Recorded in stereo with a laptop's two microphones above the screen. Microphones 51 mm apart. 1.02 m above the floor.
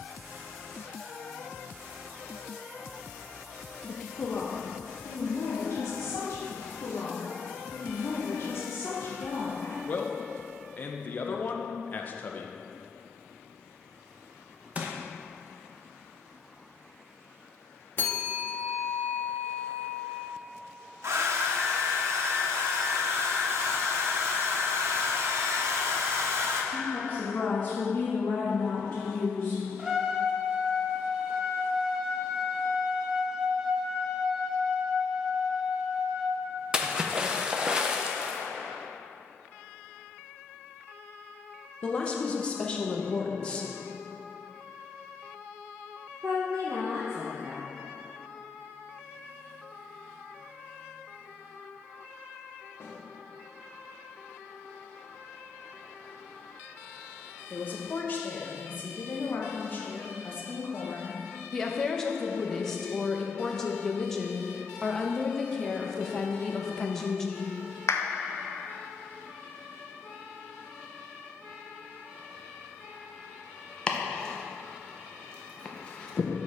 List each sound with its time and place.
3.9 s a woman speaking: 15° left (ahead or behind), 0.7 m; by 6.4 s 65° left (ahead or behind), 1.7 m
6.5 s a woman speaking: 50° left (ahead or behind), 1.0 m
9.9 s a man speaking: 35° left (ahead or behind), 0.6 m
14.8 s crushing: 25° right (ahead or behind), 0.6 m
18.0 s a bell: 40° left (ahead or behind), 1.0 m
21.0 s a hair dryer: 65° right (ahead or behind), 0.8 m
26.7 s a woman speaking: 40° left (ahead or behind), 1.1 m
29.8 s a trumpet: 10° right (ahead or behind), 0.6 m
36.7 s a splash: 15° right (ahead or behind), 0.5 m
41.8 s a woman speaking: 20° left (ahead or behind), 0.7 m
46.2 s a woman speaking: 60° right (ahead or behind), 0.7 m
52.8 s a snare drum: 60° left (ahead or behind), 1.7 m
57.5 s a woman speaking: 35° left (ahead or behind), 0.9 m
61.5 s a woman speaking: 10° left (ahead or behind), 0.6 m
67.9 s a clap: 60° left (ahead or behind), 0.7 m
73.9 s chopping: 15° left (ahead or behind), 0.8 m